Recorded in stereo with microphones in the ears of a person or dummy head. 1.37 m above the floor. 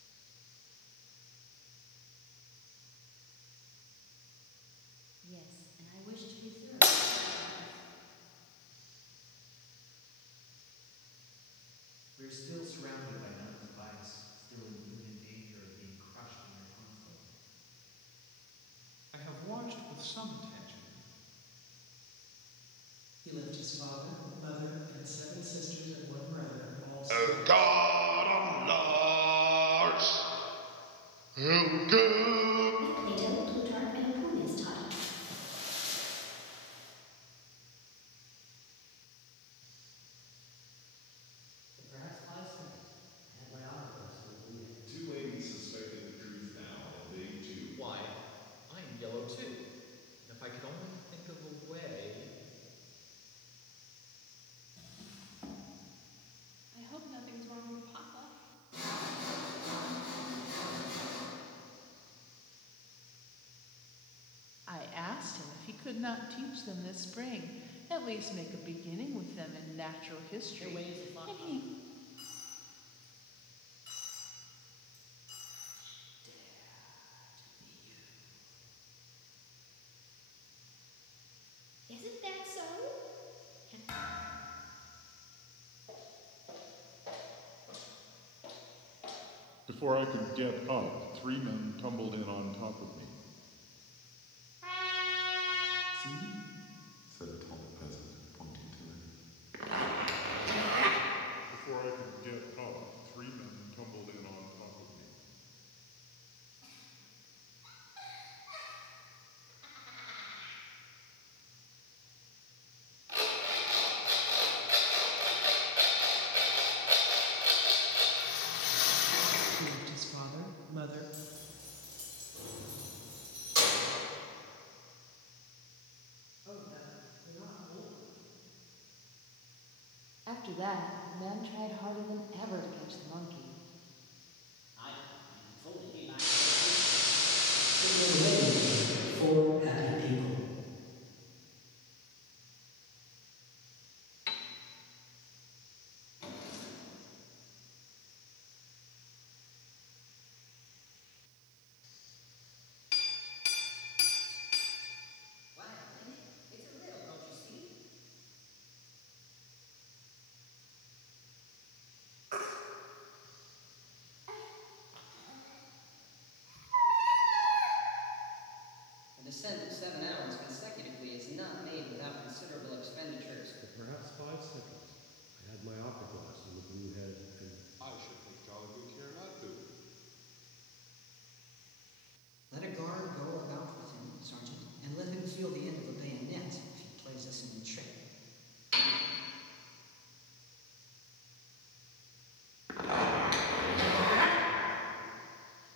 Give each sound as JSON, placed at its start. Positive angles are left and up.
{"t": 5.2, "sound": "a woman speaking", "side_deg": -10, "distance_m": 0.5}
{"t": 6.8, "sound": "breaking glass", "side_deg": -15, "distance_m": 1.8}
{"t": 12.2, "sound": "a man speaking", "side_deg": -85, "distance_m": 2.5}
{"t": 19.1, "sound": "a man speaking", "side_deg": -60, "distance_m": 1.1}
{"t": 23.2, "sound": "a woman speaking", "side_deg": -50, "distance_m": 1.7}
{"t": 27.1, "sound": "singing", "side_deg": -55, "distance_m": 0.5}
{"t": 32.8, "sound": "a woman speaking", "side_deg": -45, "distance_m": 2.5}
{"t": 34.9, "sound": "a splash", "side_deg": -30, "distance_m": 0.8}
{"t": 41.8, "sound": "a man speaking", "side_deg": -60, "distance_m": 3.0}
{"t": 44.8, "sound": "a man speaking", "side_deg": -45, "distance_m": 1.8}
{"t": 47.8, "sound": "a man speaking", "side_deg": -15, "distance_m": 1.1}
{"t": 54.8, "sound": "a drawer", "side_deg": -5, "distance_m": 0.8}
{"t": 56.7, "sound": "a woman speaking", "side_deg": -30, "distance_m": 1.0}
{"t": 58.7, "sound": "sawing", "side_deg": -60, "distance_m": 2.5}
{"t": 64.7, "sound": "a woman speaking", "side_deg": -10, "distance_m": 0.6}
{"t": 70.6, "sound": "a man speaking", "side_deg": 0, "distance_m": 0.7}
{"t": 72.2, "sound": "a dropped coin", "side_deg": -15, "distance_m": 1.6}
{"t": 76.2, "sound": "whispering", "side_deg": -75, "distance_m": 1.4}
{"t": 81.9, "sound": "a woman speaking", "side_deg": -40, "distance_m": 0.9}
{"t": 83.9, "sound": "a thud", "side_deg": 10, "distance_m": 0.9}
{"t": 85.9, "sound": "footsteps", "side_deg": -30, "distance_m": 2.5}
{"t": 89.7, "sound": "a man speaking", "side_deg": -30, "distance_m": 0.5}
{"t": 94.6, "sound": "a trumpet", "side_deg": -5, "distance_m": 1.2}
{"t": 95.9, "sound": "a man speaking", "side_deg": 15, "distance_m": 1.2}
{"t": 99.5, "sound": "a zipper", "side_deg": -55, "distance_m": 0.8}
{"t": 101.5, "sound": "a man speaking", "side_deg": 45, "distance_m": 0.9}
{"t": 106.6, "sound": "a giggle", "side_deg": -15, "distance_m": 3.0}
{"t": 113.1, "sound": "an alarm clock", "side_deg": -15, "distance_m": 1.7}
{"t": 118.2, "sound": "a whoosh", "side_deg": 55, "distance_m": 0.6}
{"t": 119.6, "sound": "a woman speaking", "side_deg": -55, "distance_m": 0.6}
{"t": 121.1, "sound": "keys jangling", "side_deg": -70, "distance_m": 3.0}
{"t": 126.5, "sound": "a woman speaking", "side_deg": -15, "distance_m": 1.8}
{"t": 130.3, "sound": "a woman speaking", "side_deg": -30, "distance_m": 0.8}
{"t": 134.8, "sound": "a man speaking", "side_deg": 20, "distance_m": 1.8}
{"t": 136.2, "sound": "a hiss", "side_deg": -70, "distance_m": 3.0}
{"t": 137.8, "sound": "a man speaking", "side_deg": -80, "distance_m": 3.5}
{"t": 144.3, "sound": "a piano", "side_deg": 20, "distance_m": 0.7}
{"t": 146.2, "sound": "a drawer", "side_deg": 25, "distance_m": 2.0}
{"t": 152.9, "sound": "a clink", "side_deg": 30, "distance_m": 0.8}
{"t": 155.6, "sound": "a man speaking", "side_deg": 20, "distance_m": 2.5}
{"t": 162.3, "sound": "a baby crying", "side_deg": -40, "distance_m": 0.8}
{"t": 169.2, "sound": "a man speaking", "side_deg": -45, "distance_m": 1.4}
{"t": 173.6, "sound": "a man speaking", "side_deg": -50, "distance_m": 0.5}
{"t": 177.8, "sound": "a man speaking", "side_deg": -25, "distance_m": 1.0}
{"t": 182.5, "sound": "a man speaking", "side_deg": -60, "distance_m": 1.3}
{"t": 188.7, "sound": "a piano", "side_deg": -75, "distance_m": 3.0}
{"t": 192.7, "sound": "a zipper", "side_deg": -20, "distance_m": 1.0}